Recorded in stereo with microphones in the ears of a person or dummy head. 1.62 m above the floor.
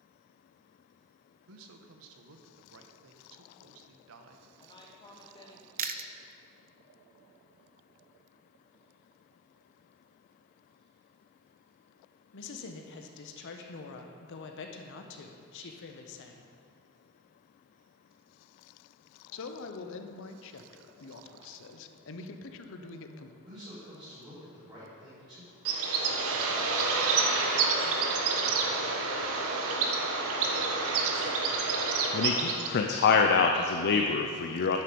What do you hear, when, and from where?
1.5 s a man speaking: 70° right (ahead or behind), 1.1 m
4.5 s a woman speaking: 25° left (ahead or behind), 1.8 m
5.8 s chewing: 40° right (ahead or behind), 0.5 m
12.3 s a woman speaking: 65° left (ahead or behind), 1.3 m
19.3 s a man speaking: 70° left (ahead or behind), 1.0 m
23.4 s a man speaking: 15° right (ahead or behind), 4.5 m
25.6 s a bird: 75° right (ahead or behind), 1.4 m
32.1 s a man speaking: 60° left (ahead or behind), 0.7 m